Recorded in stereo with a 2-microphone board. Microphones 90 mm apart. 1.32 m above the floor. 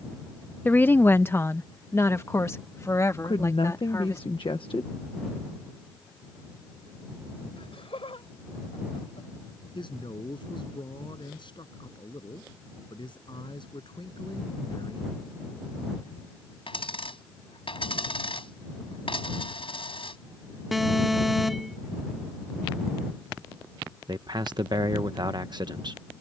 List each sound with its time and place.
0.7 s a woman speaking: 20° left (ahead or behind); by 4.2 s 35° left (ahead or behind)
3.2 s a woman speaking: 70° left (ahead or behind)
7.6 s laughter: 85° left
9.8 s a man speaking: 60° left (ahead or behind)
16.7 s a dropped coin: 80° left
20.7 s an alarm: centre (ahead or behind)
24.1 s a man speaking: 50° right (ahead or behind)